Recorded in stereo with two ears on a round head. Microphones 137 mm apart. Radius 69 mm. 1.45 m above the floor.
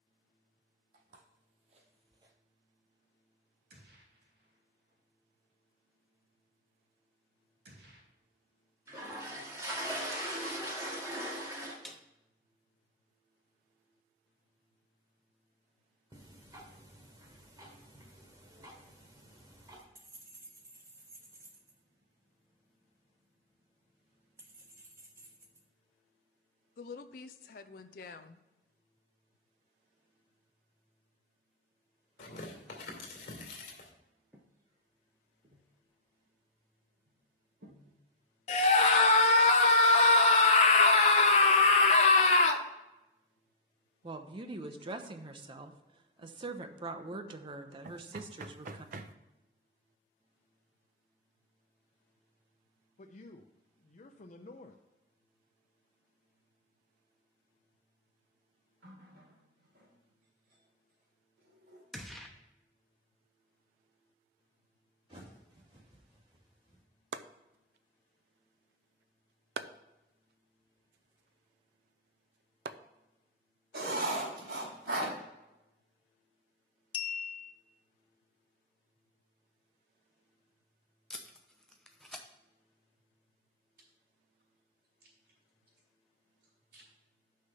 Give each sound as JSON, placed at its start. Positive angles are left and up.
{"t": 0.9, "sound": "footsteps", "side_deg": -55, "distance_m": 2.5}
{"t": 3.7, "sound": "a gunshot", "side_deg": -75, "distance_m": 2.5}
{"t": 8.9, "sound": "a toilet flushing", "side_deg": -20, "distance_m": 2.0}
{"t": 11.8, "sound": "a snare drum", "side_deg": 0, "distance_m": 0.8}
{"t": 16.1, "sound": "ticking", "side_deg": -25, "distance_m": 1.8}
{"t": 19.9, "sound": "keys jangling", "side_deg": -20, "distance_m": 1.3}
{"t": 26.8, "sound": "a woman speaking", "side_deg": 60, "distance_m": 0.6}
{"t": 32.2, "sound": "tearing paper", "side_deg": 55, "distance_m": 2.5}
{"t": 34.3, "sound": "footsteps", "side_deg": -10, "distance_m": 1.5}
{"t": 38.5, "sound": "a scream", "side_deg": 40, "distance_m": 1.0}
{"t": 44.0, "sound": "a woman speaking", "side_deg": -30, "distance_m": 0.8}
{"t": 47.9, "sound": "knocking", "side_deg": -55, "distance_m": 0.6}
{"t": 53.0, "sound": "a man speaking", "side_deg": 50, "distance_m": 0.5}
{"t": 58.8, "sound": "a running tap", "side_deg": -75, "distance_m": 3.0}
{"t": 61.9, "sound": "a gunshot", "side_deg": 5, "distance_m": 1.2}
{"t": 65.1, "sound": "a bird", "side_deg": -30, "distance_m": 2.0}
{"t": 67.1, "sound": "chopping", "side_deg": -75, "distance_m": 0.5}
{"t": 73.7, "sound": "writing", "side_deg": -75, "distance_m": 4.0}
{"t": 76.9, "sound": "a clink", "side_deg": 40, "distance_m": 0.6}
{"t": 81.1, "sound": "tape being pulled", "side_deg": 5, "distance_m": 0.8}
{"t": 83.8, "sound": "chewing", "side_deg": -75, "distance_m": 4.5}